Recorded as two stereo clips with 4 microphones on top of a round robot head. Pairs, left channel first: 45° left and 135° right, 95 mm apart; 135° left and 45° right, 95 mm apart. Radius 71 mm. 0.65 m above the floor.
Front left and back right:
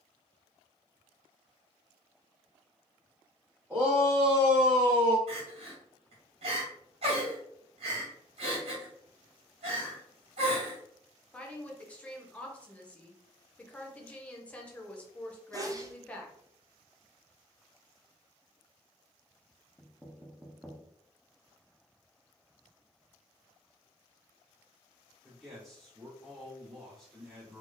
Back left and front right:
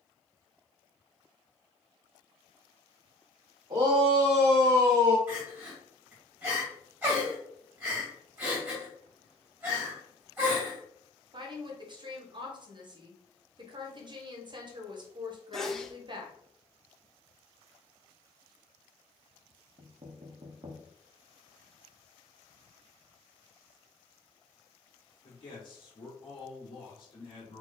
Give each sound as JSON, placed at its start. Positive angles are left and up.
{"t": 3.7, "sound": "a shout", "azimuth_deg": -65, "distance_m": 1.3}
{"t": 5.3, "sound": "crying", "azimuth_deg": -120, "distance_m": 1.7}
{"t": 11.3, "sound": "a woman speaking", "azimuth_deg": -25, "distance_m": 0.9}
{"t": 15.5, "sound": "a sneeze", "azimuth_deg": -140, "distance_m": 0.6}
{"t": 19.8, "sound": "knocking", "azimuth_deg": -55, "distance_m": 0.7}
{"t": 25.2, "sound": "a man speaking", "azimuth_deg": 135, "distance_m": 1.8}